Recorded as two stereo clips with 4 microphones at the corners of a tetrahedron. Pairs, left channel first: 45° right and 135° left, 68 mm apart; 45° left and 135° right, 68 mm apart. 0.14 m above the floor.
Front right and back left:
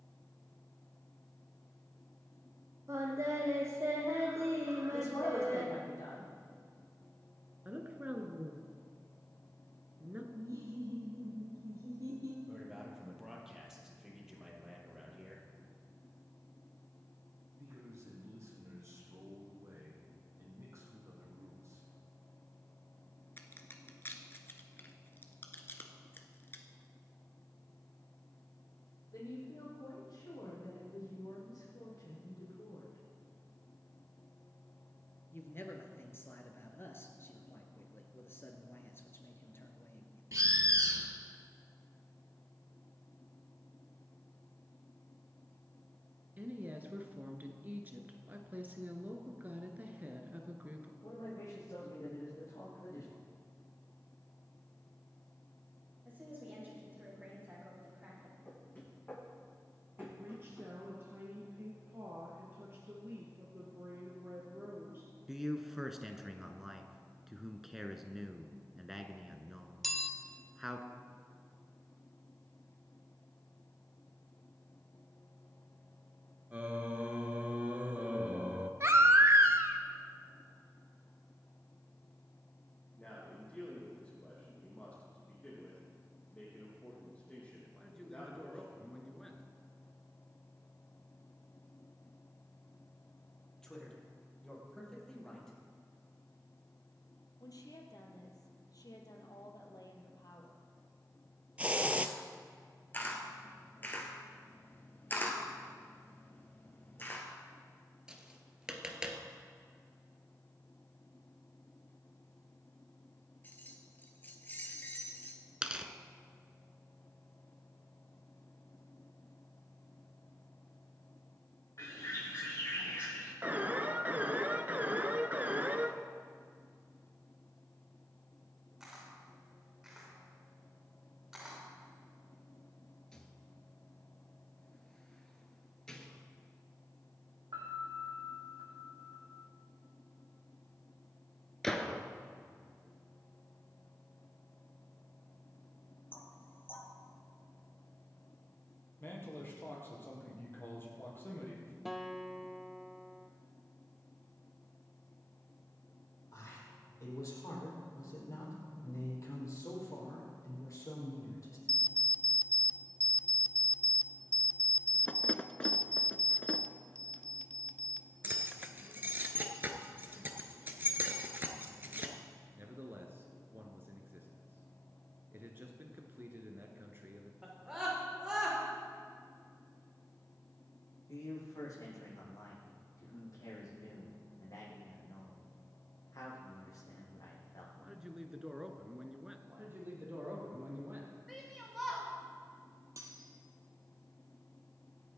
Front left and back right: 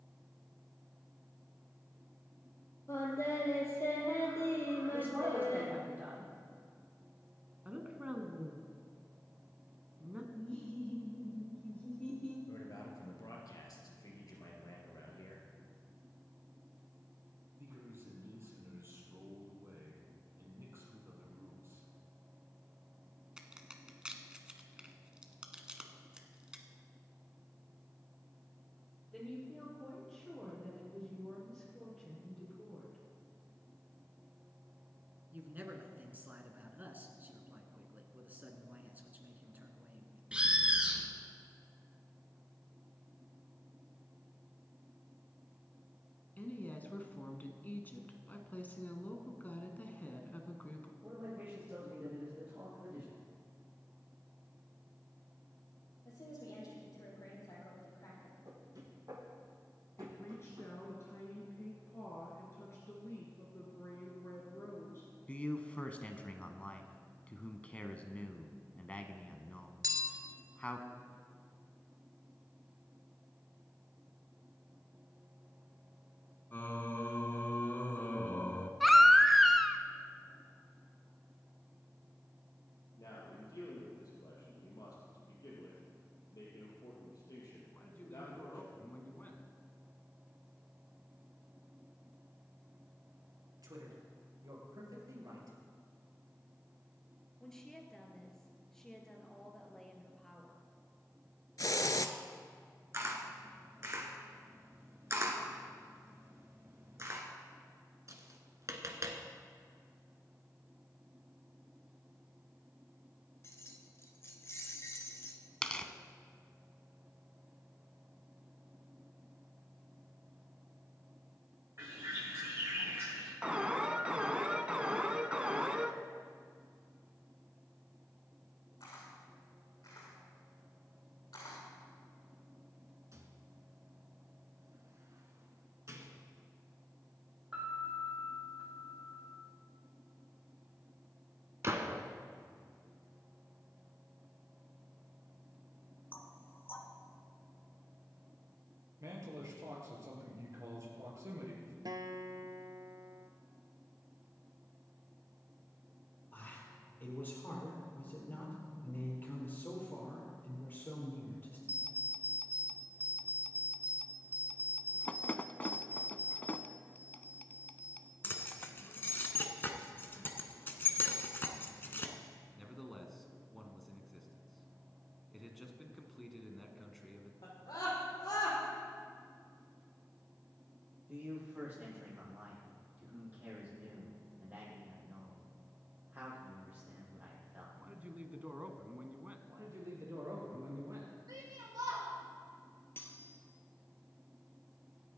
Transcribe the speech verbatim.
Under Shahadi This one mistake Mate. haven't done. I looked around the room. Nothing. Heard about him from the broadcasts and figured you might land around here. Leaders and listeners strolled away and mixed with other groups. Then you feel quite sure that it was your misfortune he deplored. You've never let things slide about us, she replied quickly, with a sudden glance which made him turn away immediately. N E S were formed in Egypt by placing a local god at the head of a group. One of my patients tells me that it is the talk of the digital. As soon as we entered into a great attack over the Kraken, it reached down a tiny pink paw and touched the leaf of the brave red rose. To you first entering on life, to whom care is new and agony unknown, how Oh. Now, in dealing with this question, we must, to begin with, make an important distinction. Why did you leave the door open when you went? Twitter, you're perfectly right. When she had done this, she had done all that lay in her power. Mantelish talks of something he calls proximity. Ah, it was hard, was it not, when they had come so far and were so near to... Nevertheless, one was in existence. It had just been completed in that country of a... To you first entering on life, to whom care is new and agony unknown, how can you understand what I have felt? Why did you leave the door open when you went? Why did you leave the door open when you went? Leave me alone!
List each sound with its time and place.
2.9 s singing: 90° left, 2.5 m
4.9 s a woman speaking: 75° right, 5.5 m
7.7 s a woman speaking: 175° left, 1.3 m
10.3 s laughter: 115° left, 4 m
12.5 s a man speaking: 50° left, 3 m
17.6 s a man speaking: straight behind, 4 m
23.4 s a crack: 65° right, 1.2 m
29.1 s a woman speaking: 45° right, 4 m
35.3 s a man speaking: 80° right, 1.8 m
40.3 s a bird: 155° left, 1.4 m
46.4 s a woman speaking: 90° left, 1.4 m
51.0 s a man speaking: 70° right, 6.5 m
56.0 s a woman speaking: 70° left, 5.5 m
58.5 s knocking: 110° right, 6.5 m
60.0 s a woman speaking: 85° left, 2.5 m
65.3 s a man speaking: 55° left, 1.1 m
69.8 s a bell: 135° right, 1.1 m
76.5 s singing: 85° left, 0.9 m
78.8 s a baby crying: 135° left, 0.9 m
83.0 s a man speaking: 25° left, 4 m
87.7 s a man speaking: 30° left, 1.9 m
93.6 s a man speaking: 125° right, 4 m
97.4 s a woman speaking: 35° right, 2.5 m
101.6 s a hiss: 65° left, 0.8 m
102.9 s a camera shutter: 100° right, 2.5 m
108.1 s tapping: 150° right, 1.5 m
113.4 s keys jangling: 10° left, 1.4 m
115.6 s tearing paper: 90° left, 0.8 m
121.8 s a bird: 90° right, 6 m
123.4 s an alarm: 165° left, 0.8 m
128.8 s a camera shutter: 55° left, 6 m
133.1 s a rattle: 120° right, 1.6 m
137.5 s a piano: 150° left, 3.5 m
141.6 s a gunshot: 125° right, 1.2 m
146.1 s knocking: straight ahead, 1.5 m
149.0 s a man speaking: 100° right, 4 m
151.8 s a guitar: 140° right, 0.8 m
156.3 s a man speaking: 15° right, 4 m
161.7 s an alarm clock: 5° left, 0.6 m
168.2 s keys jangling: 90° left, 1.1 m
172.6 s a man speaking: 135° left, 1.4 m
177.4 s a scream: 55° left, 6.5 m
181.1 s a man speaking: 70° right, 6 m
187.8 s a man speaking: 155° right, 1.1 m
189.5 s a man speaking: 170° right, 3.5 m
191.3 s a shout: 135° right, 6.5 m
193.0 s cutlery clinking: 100° left, 1.8 m